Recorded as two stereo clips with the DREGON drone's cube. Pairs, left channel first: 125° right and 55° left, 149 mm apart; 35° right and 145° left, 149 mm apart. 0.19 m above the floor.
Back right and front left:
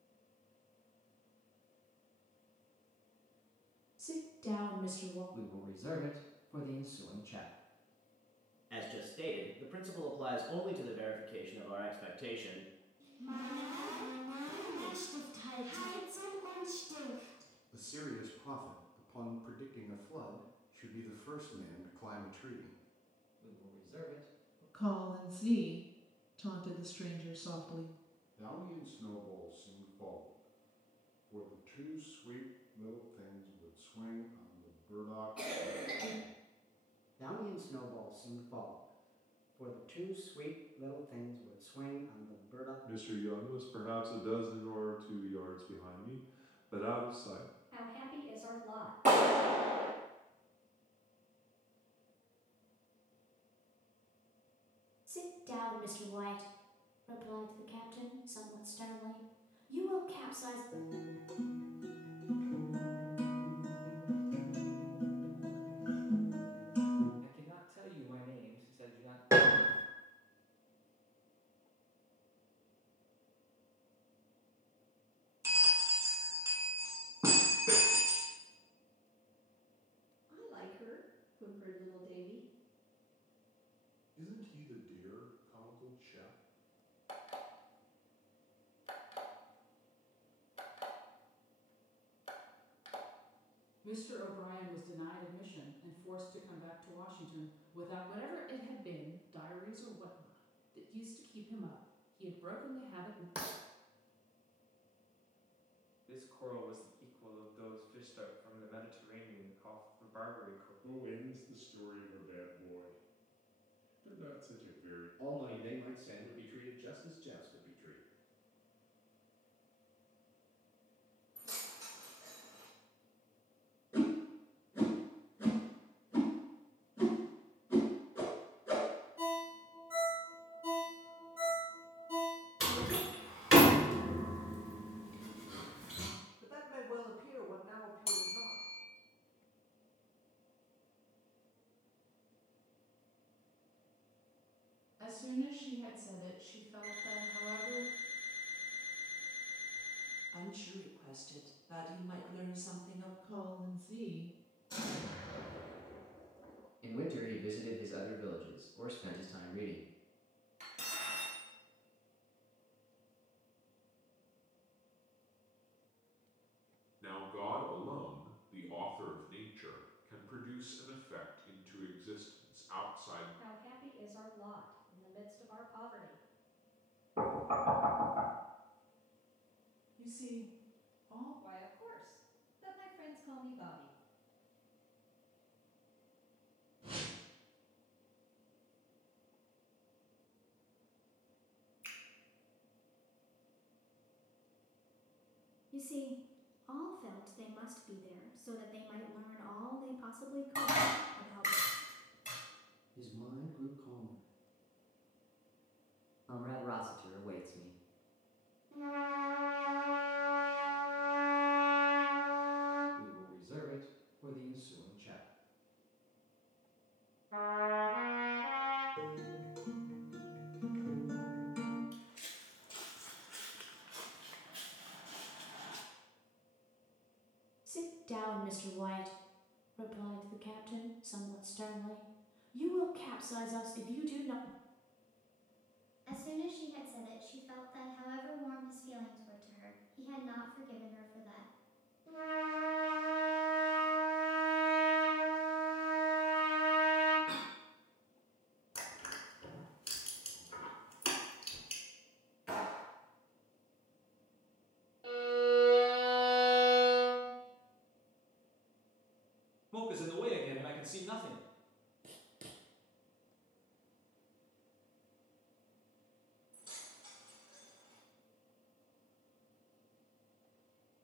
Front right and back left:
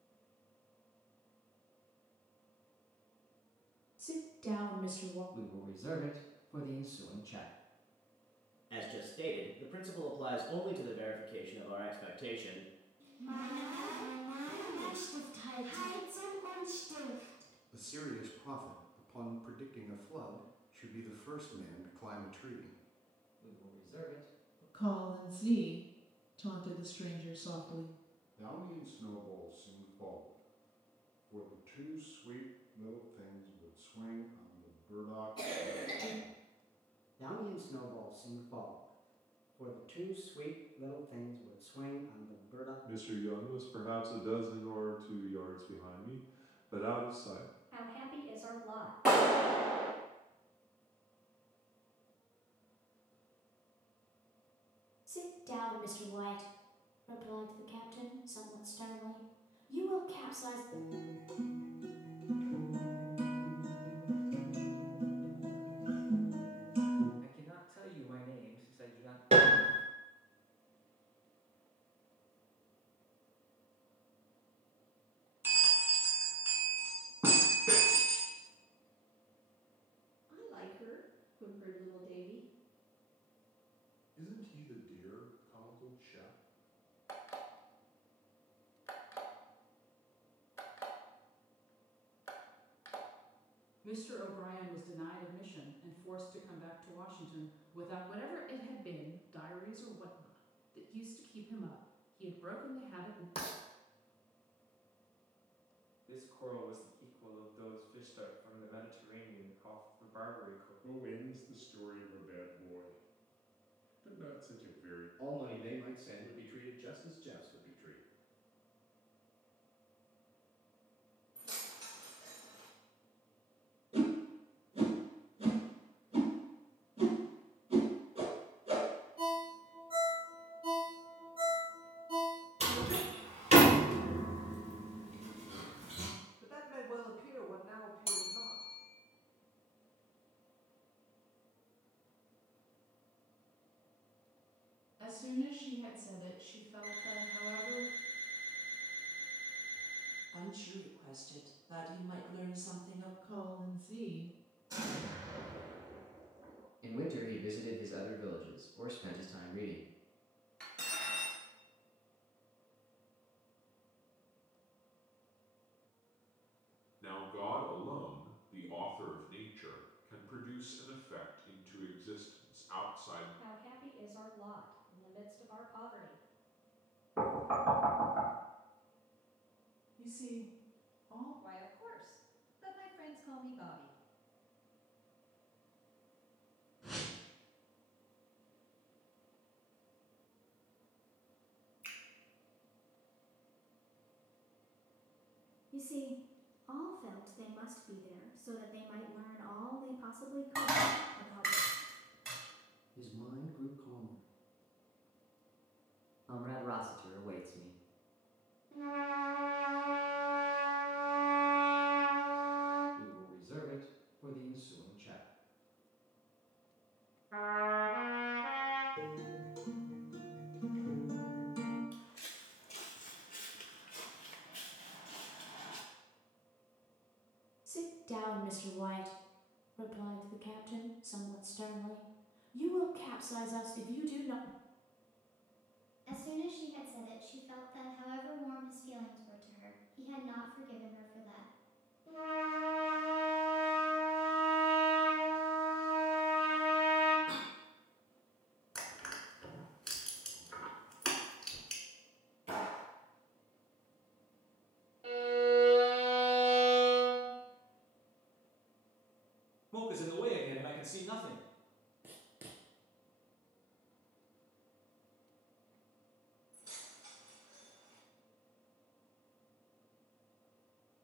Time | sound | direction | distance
4.0 | a woman speaking | 90° right | 1.4 m
5.3 | a man speaking | 75° right | 1.2 m
8.7 | a man speaking | 20° right | 1.3 m
13.0 | a cupboard door | 95° left | 0.7 m
17.7 | a man speaking | 120° right | 1.0 m
23.4 | a man speaking | 15° left | 1.7 m
24.7 | a woman speaking | 40° right | 1.2 m
28.4 | a man speaking | 175° right | 1.7 m
35.4 | a cough | 20° right | 1.4 m
37.2 | a man speaking | 55° right | 1.1 m
42.8 | a man speaking | 120° left | 1.4 m
47.7 | a woman speaking | 80° left | 2.0 m
49.0 | a clap | 60° left | 2.0 m
55.1 | a woman speaking | straight ahead | 1.3 m
60.7 | a guitar | 160° left | 1.5 m
67.2 | a man speaking | 55° left | 1.9 m
69.3 | a piano | 120° left | 0.7 m
75.4 | a bell | 95° left | 0.9 m
80.3 | a woman speaking | 70° left | 1.6 m
84.2 | a man speaking | 35° left | 1.7 m
87.1 | an alarm clock | 100° right | 0.7 m
93.8 | a woman speaking | 115° right | 1.4 m
98.1 | a woman speaking | 45° left | 1.3 m
103.3 | writing | 10° left | 1.2 m
106.1 | a man speaking | 130° left | 1.2 m
110.8 | a man speaking | 55° left | 1.7 m
115.2 | a man speaking | 65° left | 1.8 m
121.3 | keys jangling | 105° left | 1.3 m
123.9 | a whoosh | 170° left | 1.2 m
129.2 | a ringtone | 120° left | 1.1 m
132.6 | a door slam | 145° left | 1.7 m
136.4 | a woman speaking | 70° left | 1.2 m
138.1 | a bell | 80° right | 0.7 m
145.0 | a woman speaking | 110° left | 1.9 m
146.8 | an alarm clock | 20° left | 1.7 m
150.3 | a woman speaking | 160° left | 1.5 m
153.2 | a woman speaking | 70° left | 1.7 m
154.7 | an explosion | 165° right | 0.6 m
156.8 | a man speaking | straight behind | 1.5 m
160.6 | cutlery clinking | 50° left | 1.6 m
167.0 | a man speaking | 10° left | 1.0 m
173.4 | a woman speaking | 115° left | 1.8 m
177.2 | knocking | 50° left | 1.7 m
180.0 | a woman speaking | 45° left | 2.0 m
181.4 | a woman speaking | 60° left | 1.8 m
186.8 | a whoosh | 55° left | 0.8 m
191.8 | a finger snap | 100° left | 1.0 m
195.7 | a woman speaking | 145° left | 1.1 m
200.6 | dishes clattering | 120° right | 1.2 m
202.9 | a man speaking | 40° left | 1.2 m
206.3 | a man speaking | 170° right | 1.1 m
208.7 | a trumpet | 45° left | 2 m
213.0 | a man speaking | 45° left | 1.2 m
217.3 | a trumpet | 65° left | 1.0 m
219.0 | a guitar | 25° right | 1.1 m
221.9 | footsteps | 110° right | 0.8 m
227.7 | a woman speaking | 55° right | 1.0 m
234.4 | a whoosh | 150° left | 0.9 m
236.1 | a woman speaking | 140° left | 1.8 m
242.1 | a trumpet | 5° left | 2 m
247.3 | a cough | 140° left | 2.0 m
248.8 | crushing | 120° right | 0.9 m
252.5 | a clap | 150° left | 1.9 m
255.0 | a violin | 105° left | 0.6 m
259.7 | a man speaking | 15° right | 1.0 m
262.0 | writing | 70° left | 0.7 m
266.5 | keys jangling | 95° left | 1.3 m